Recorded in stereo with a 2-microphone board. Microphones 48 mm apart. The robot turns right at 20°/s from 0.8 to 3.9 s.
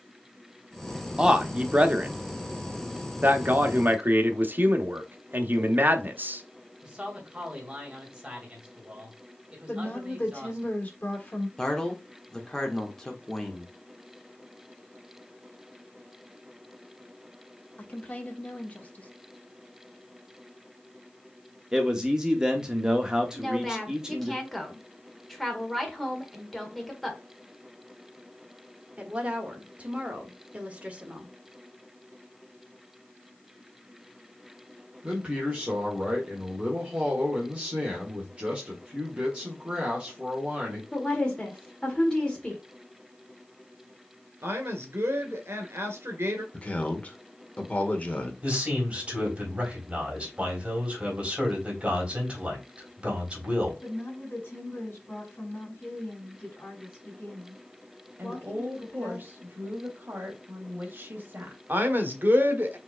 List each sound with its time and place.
1.2 s a man speaking: 15° right (ahead or behind), 0.8 m; by 6.4 s 40° right (ahead or behind), 0.8 m
6.8 s a man speaking: 15° right (ahead or behind), 2.5 m
9.7 s a woman speaking: 40° left (ahead or behind), 1.7 m
11.6 s a man speaking: 15° left (ahead or behind), 1.0 m
17.8 s a woman speaking: 35° left (ahead or behind), 1.1 m
21.7 s a man speaking: 10° right (ahead or behind), 0.8 m
23.3 s a woman speaking: 5° left (ahead or behind), 1.6 m
29.0 s a woman speaking: 25° right (ahead or behind), 1.4 m
35.0 s a man speaking: 25° right (ahead or behind), 1.5 m
40.9 s a woman speaking: 20° left (ahead or behind), 1.4 m
44.4 s a woman speaking: 60° right (ahead or behind), 2 m
46.5 s a man speaking: 30° left (ahead or behind), 1.3 m
48.4 s a man speaking: 25° right (ahead or behind), 3 m
53.8 s a woman speaking: 40° left (ahead or behind), 2.5 m
58.2 s a woman speaking: 40° right (ahead or behind), 2 m
61.7 s a woman speaking: 45° right (ahead or behind), 1.2 m